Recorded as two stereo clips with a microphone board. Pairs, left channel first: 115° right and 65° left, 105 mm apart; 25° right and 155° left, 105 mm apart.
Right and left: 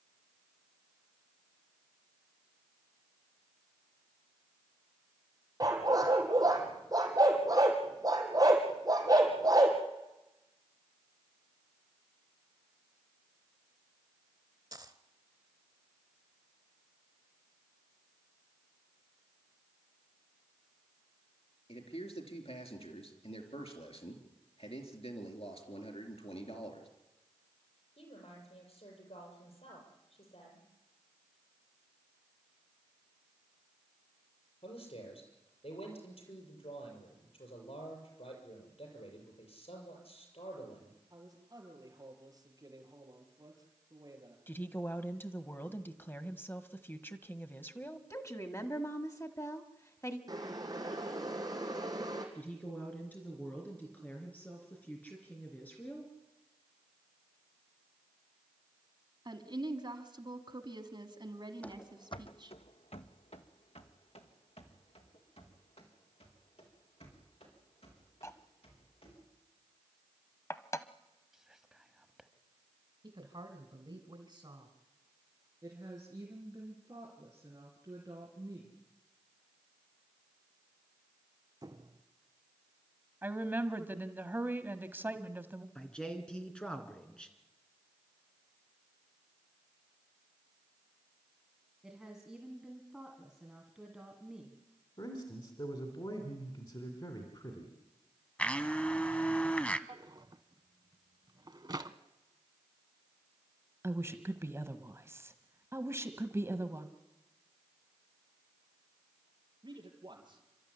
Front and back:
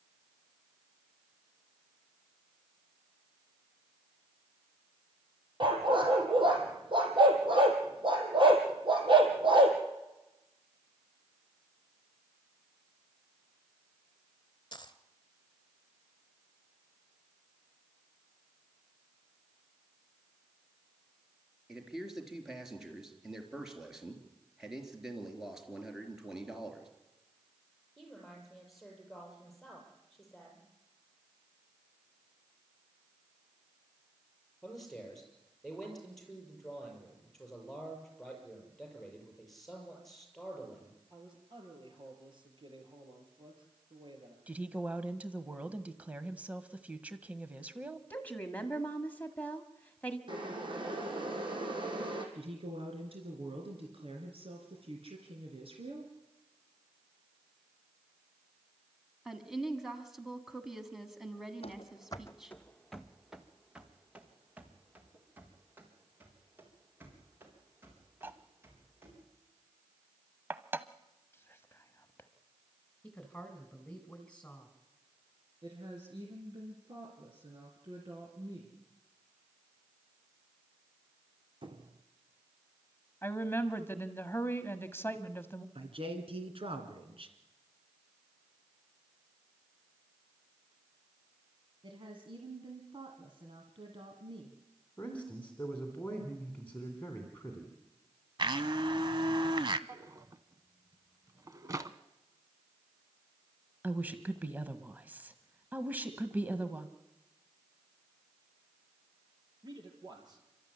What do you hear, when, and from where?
5.6 s a dog barking: 120° left, 3.5 m
14.7 s a dropped coin: 20° left, 1.1 m
21.7 s a man speaking: 115° right, 4 m
28.0 s a woman speaking: 110° right, 8 m
34.6 s a man speaking: 110° right, 6.5 m
41.1 s a man speaking: 120° left, 5.5 m
44.5 s a woman speaking: 145° right, 1.1 m
48.1 s a woman speaking: 85° right, 1.7 m
50.3 s boiling: 120° left, 3.5 m
52.4 s a woman speaking: 175° left, 3.5 m
59.2 s a woman speaking: 75° left, 2 m
61.6 s running footsteps: 35° right, 0.7 m; by 69.2 s 135° right, 8 m
68.2 s cutlery clinking: 150° right, 0.8 m
71.3 s whispering: 10° right, 1.1 m
73.0 s a woman speaking: 55° left, 2 m
75.6 s a woman speaking: 125° left, 3.5 m
81.6 s a squeak: 120° left, 1.8 m
83.2 s a woman speaking: 20° left, 1.1 m
85.8 s a man speaking: 165° left, 2.5 m
91.8 s a woman speaking: 150° left, 2 m
95.0 s a man speaking: 95° right, 2.5 m
98.4 s a blender: 175° left, 0.8 m
99.9 s a drawer: 105° left, 0.8 m
103.8 s a woman speaking: 100° left, 1.2 m
109.6 s a man speaking: 110° left, 4.5 m